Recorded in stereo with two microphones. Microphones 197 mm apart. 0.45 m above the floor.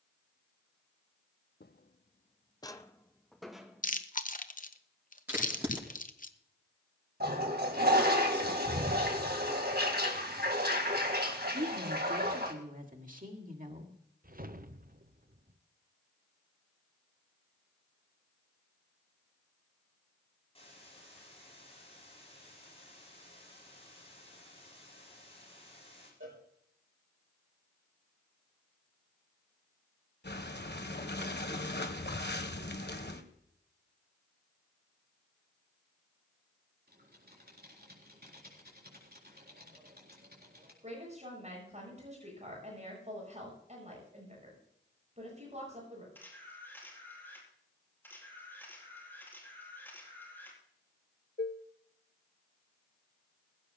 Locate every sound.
1.6 s footsteps: 55° left (ahead or behind), 0.7 m; by 4.0 s 5° right (ahead or behind), 1.5 m
3.8 s chewing: 45° left (ahead or behind), 0.9 m
5.3 s a crack: 10° right (ahead or behind), 6 m
7.2 s a toilet flushing: 55° right (ahead or behind), 1.9 m
11.5 s a woman speaking: 45° right (ahead or behind), 1.7 m
14.2 s a whoosh: 45° right (ahead or behind), 0.7 m
20.6 s a hiss: 30° left (ahead or behind), 9.5 m
26.2 s a cowbell: 90° right, 3.5 m
30.2 s breathing: 60° left (ahead or behind), 1.4 m
36.9 s typing on a keyboard: 55° right (ahead or behind), 4 m
40.8 s a woman speaking: 35° right (ahead or behind), 7.5 m
46.1 s a camera shutter: 10° left (ahead or behind), 4.5 m
51.4 s dishes clattering: 60° left (ahead or behind), 1.2 m